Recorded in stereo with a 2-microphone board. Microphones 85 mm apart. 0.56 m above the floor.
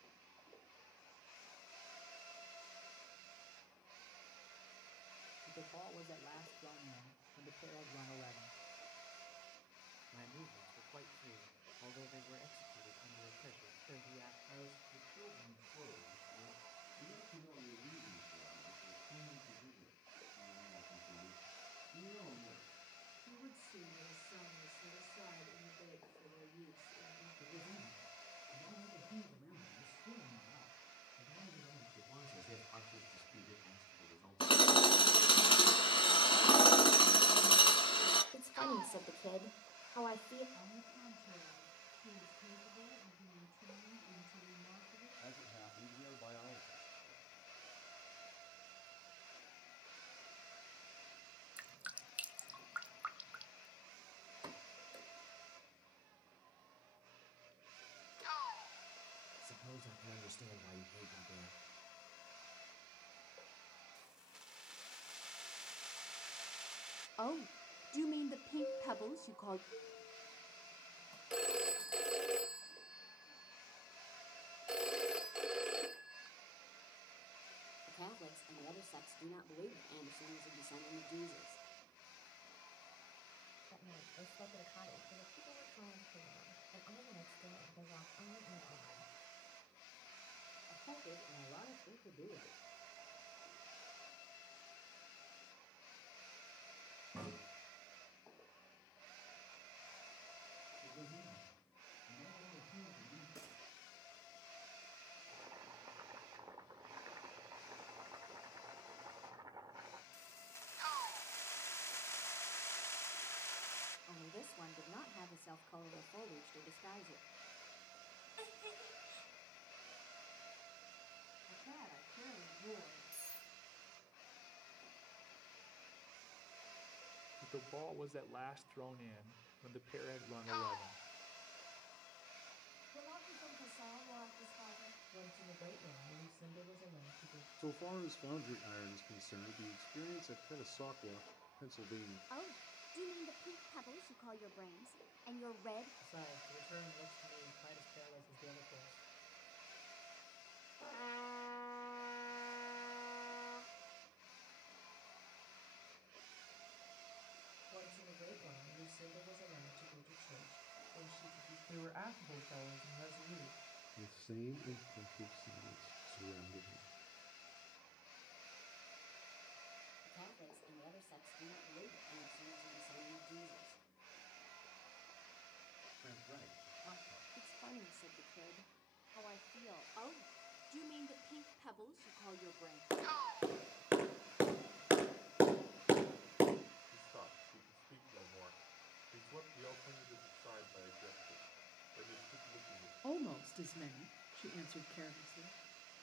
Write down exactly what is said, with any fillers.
The ball was at last thrown in, and the pair had run eleven. My movements were quite free, although they were executed under a pressure fairly active. As the children closed, we need to know your reasons for this came to do it. You know what? You would see that a sum was set aside in the bank for their use in the beginning. I don't have a huge amount, it's still not up. The guy was only for once as if Arthur's disputed as to the results. It's funny, said the kid, how I feel. On the contrary, he is capable of being tuned into remarkable. As it happens, we are biologists. Suppose I can understand why you hate me, Bear. Oh, do you mean the pink pebbles you called... The Catholics and the other sects do not believe that Anderson is a descendant of Jesus. That night, they slept at a cottage where the people were trying to learn, and on the next day, they walked on and on. A pulpit and a lot of things to do with it. It was easy. And not only two of them. Only this one did not have a self-colorable foliage to disguise it. That I clearly enjoyed. The ball was at last thrown in when the pair had run eleven. So far as foundry iron is concerned, the experience at Pettisaqua, Pennsylvania. Oh, do you mean the pink pebbles you call your brains? And your red? Besides, the return looks to me quite as careless as the other course. Once in a great while, Lucinda was allowed to go to church, when she could be... They were affable fellows and resolute. The same impressive silence surrounded him. The Catholics and the other sects do not believe that Anderson is in the same of Jesus. That's right. It's funny, said the kid, how I feel. Oh, do you mean the pink pebbles you call your brain? He stopped. He could speak no more. He swept the alternative aside by a gesture. Almost as many, she answered carelessly.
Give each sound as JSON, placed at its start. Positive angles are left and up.
{"t": 5.5, "sound": "a man speaking", "side_deg": 45, "distance_m": 1.4}
{"t": 10.1, "sound": "a man speaking", "side_deg": -20, "distance_m": 2.0}
{"t": 14.5, "sound": "a man speaking", "side_deg": 5, "distance_m": 5.0}
{"t": 17.0, "sound": "a man speaking", "side_deg": 20, "distance_m": 10.0}
{"t": 23.3, "sound": "a woman speaking", "side_deg": 35, "distance_m": 8.0}
{"t": 27.4, "sound": "a man speaking", "side_deg": 20, "distance_m": 7.0}
{"t": 31.9, "sound": "a man speaking", "side_deg": 10, "distance_m": 4.5}
{"t": 34.4, "sound": "hammering", "side_deg": 80, "distance_m": 1.5}
{"t": 38.3, "sound": "a woman speaking", "side_deg": 55, "distance_m": 1.7}
{"t": 40.5, "sound": "a woman speaking", "side_deg": -30, "distance_m": 5.0}
{"t": 45.2, "sound": "a man speaking", "side_deg": 45, "distance_m": 2.5}
{"t": 51.6, "sound": "dripping", "side_deg": -15, "distance_m": 1.1}
{"t": 54.4, "sound": "a pop", "side_deg": -60, "distance_m": 1.6}
{"t": 59.4, "sound": "a man speaking", "side_deg": -45, "distance_m": 2.0}
{"t": 64.0, "sound": "keys jangling", "side_deg": -5, "distance_m": 0.9}
{"t": 67.2, "sound": "a woman speaking", "side_deg": 35, "distance_m": 0.8}
{"t": 68.6, "sound": "a chime", "side_deg": 65, "distance_m": 2.0}
{"t": 71.3, "sound": "a phone ringing", "side_deg": -5, "distance_m": 0.8}
{"t": 77.9, "sound": "a woman speaking", "side_deg": 50, "distance_m": 1.4}
{"t": 83.7, "sound": "a woman speaking", "side_deg": 30, "distance_m": 2.5}
{"t": 90.7, "sound": "a man speaking", "side_deg": 55, "distance_m": 1.5}
{"t": 97.1, "sound": "a crack", "side_deg": -10, "distance_m": 8.5}
{"t": 100.8, "sound": "a man speaking", "side_deg": 10, "distance_m": 9.5}
{"t": 103.3, "sound": "a gunshot", "side_deg": 40, "distance_m": 8.5}
{"t": 105.3, "sound": "boiling", "side_deg": -50, "distance_m": 1.6}
{"t": 110.1, "sound": "keys jangling", "side_deg": 30, "distance_m": 0.8}
{"t": 114.1, "sound": "a woman speaking", "side_deg": 20, "distance_m": 1.4}
{"t": 118.4, "sound": "a giggle", "side_deg": -35, "distance_m": 2.5}
{"t": 121.5, "sound": "a woman speaking", "side_deg": -40, "distance_m": 4.5}
{"t": 123.1, "sound": "cutlery clinking", "side_deg": 45, "distance_m": 0.8}
{"t": 127.4, "sound": "a man speaking", "side_deg": -5, "distance_m": 1.0}
{"t": 132.9, "sound": "a woman speaking", "side_deg": -30, "distance_m": 4.5}
{"t": 135.1, "sound": "a woman speaking", "side_deg": -60, "distance_m": 2.5}
{"t": 137.6, "sound": "a man speaking", "side_deg": 45, "distance_m": 0.8}
{"t": 142.3, "sound": "a woman speaking", "side_deg": 30, "distance_m": 0.8}
{"t": 146.0, "sound": "a man speaking", "side_deg": 60, "distance_m": 1.4}
{"t": 150.8, "sound": "a trumpet", "side_deg": 40, "distance_m": 1.7}
{"t": 157.7, "sound": "a woman speaking", "side_deg": -70, "distance_m": 3.5}
{"t": 161.7, "sound": "a woman speaking", "side_deg": -30, "distance_m": 3.0}
{"t": 164.0, "sound": "a man speaking", "side_deg": 15, "distance_m": 1.0}
{"t": 170.1, "sound": "a woman speaking", "side_deg": 60, "distance_m": 2.5}
{"t": 176.0, "sound": "a man speaking", "side_deg": 0, "distance_m": 3.0}
{"t": 177.4, "sound": "a woman speaking", "side_deg": 35, "distance_m": 1.1}
{"t": 180.0, "sound": "a woman speaking", "side_deg": -5, "distance_m": 1.5}
{"t": 182.9, "sound": "a clap", "side_deg": -20, "distance_m": 7.5}
{"t": 186.9, "sound": "a man speaking", "side_deg": -35, "distance_m": 2.5}
{"t": 193.0, "sound": "a woman speaking", "side_deg": 10, "distance_m": 1.1}